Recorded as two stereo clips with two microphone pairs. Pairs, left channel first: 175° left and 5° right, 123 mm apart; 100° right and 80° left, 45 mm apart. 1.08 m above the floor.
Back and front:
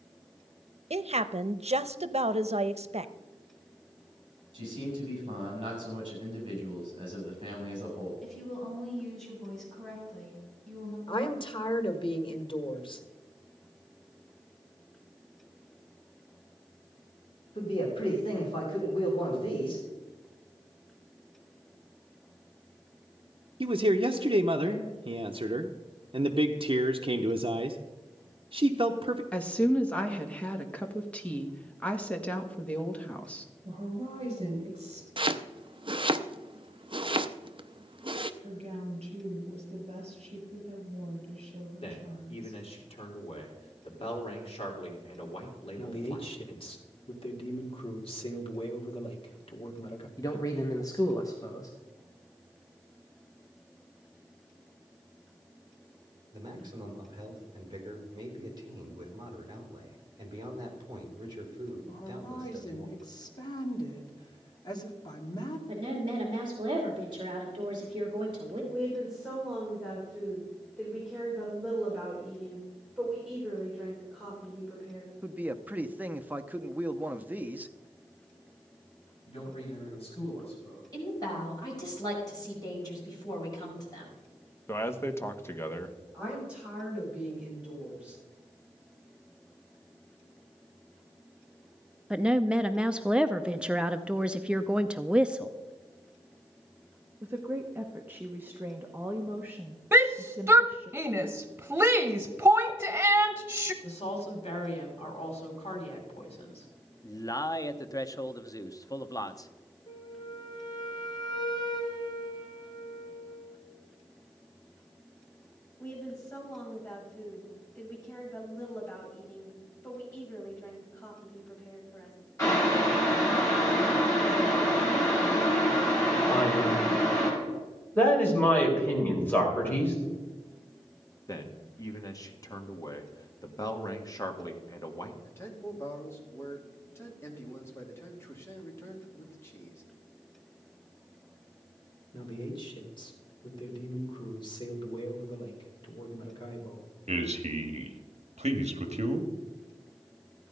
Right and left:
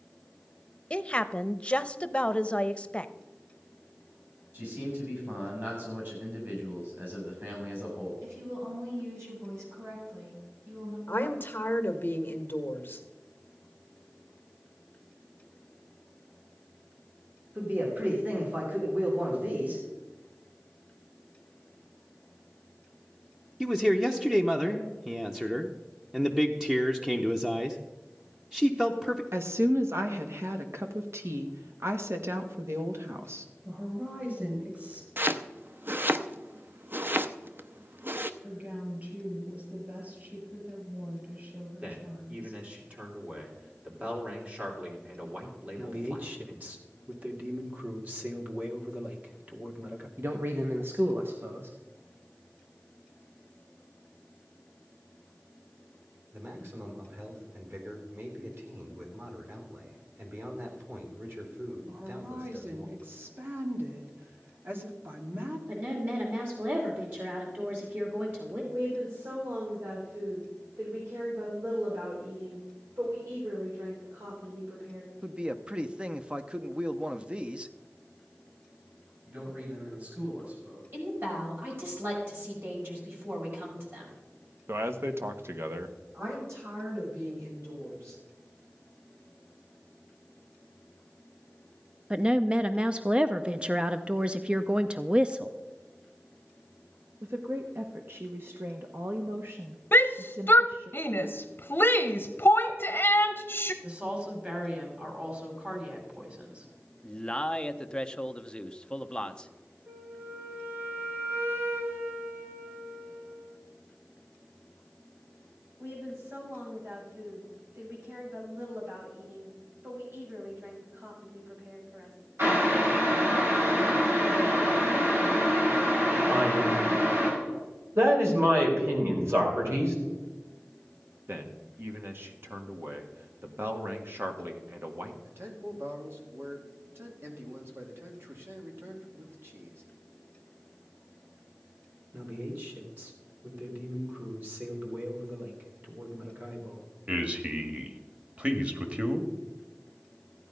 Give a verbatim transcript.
It happened just about as I expected. She seemed to be fond not so much of individuals as of the family as a whole. If you will only use your voice correctly, you will know. I am tired of being indoors. It would be a pretty thing if I couldn't wield one of these. He was here yesterday, Mother, he answered her, and the big tears came to his eyes. She felt perfect. As soon as I had had a cup of tea, I set out for the old house. The horizon is... Her gown, too, was the best she could have worn to show her Then, charms. Even as she turned away, the bell rang sharply, and a white label flashed. Ships with their demon crews sailed way over the lake toward Malaga. You don't read them in the school, I suppose. The maximum of health and vigor may be attained with moderate outlay, and beyond that point, richer food doubtless does more. Expanded, as if by magic. I've never met a mouse will ever venture out of doors if you're going to win. We had been so long without food that we cared but little about eating, but we eagerly drank the coffee he prepared. It would be a pretty thing if I couldn't wield one of these. You don't read them in school, I suppose. In the bow, I dislike to see dangers before we come to them. So as they talked together, I am tired of being indoors. But no meadow mouse will ever venture out of doors if you're going to whistle. With a great effort, she restrained all emotion. Mister Penis, please point and shoot. The salts of barium are also cardiac poisons. Lie at the threshold of Zeus, full of lots. We had been so long without food that we cared but little about eating, but we eagerly drank the coffee he prepared for us. I, that is my opinion, Socrates. Then, even as she turned away, the bell rang sharply, and a white... Ten full bottles were ten empty ones by the time Truchet returned with the cheese. Now the eight ships with their demon crews sailed away over the lake toward Maracaibo. Is he pleased with you?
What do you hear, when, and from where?
0.9 s a woman speaking: 35° right, 0.7 m
4.5 s a man speaking: 40° left, 8 m
8.2 s a woman speaking: 85° left, 8 m
11.1 s a woman speaking: 140° right, 1.6 m
17.6 s a man speaking: 130° left, 3 m
23.6 s a man speaking: 5° left, 0.8 m
29.3 s a woman speaking: 95° left, 1.5 m
33.6 s a woman speaking: 30° left, 6 m
35.2 s chopping: 40° left, 0.7 m
38.4 s a woman speaking: 25° left, 6 m
41.8 s a man speaking: 135° left, 3 m
45.8 s a man speaking: 130° left, 2 m
50.2 s a man speaking: 110° left, 1.1 m
56.3 s a man speaking: 45° left, 4 m
61.9 s a woman speaking: 115° left, 2 m
65.7 s a woman speaking: 40° left, 2.5 m
68.7 s a woman speaking: 80° left, 3.5 m
75.2 s a man speaking: 50° left, 0.7 m
79.3 s a man speaking: 135° left, 5.5 m
80.9 s a woman speaking: 115° left, 5.5 m
84.7 s a man speaking: 105° left, 1.2 m
86.1 s a woman speaking: 75° left, 7 m
92.1 s a woman speaking: 60° left, 0.5 m
97.2 s a woman speaking: 65° left, 1.0 m
99.9 s a shout: 75° right, 0.7 m
103.8 s a woman speaking: 140° left, 4.5 m
107.0 s a man speaking: 155° right, 0.7 m
109.9 s a flute: 125° left, 1.6 m
115.8 s a woman speaking: 105° left, 7.5 m
122.4 s boiling: 110° left, 6 m
126.3 s a man speaking: 100° left, 4 m
131.3 s a man speaking: 115° left, 1.6 m
135.2 s a man speaking: 105° left, 2.5 m
142.1 s a man speaking: 125° left, 3.5 m
147.1 s a man speaking: 20° left, 1.7 m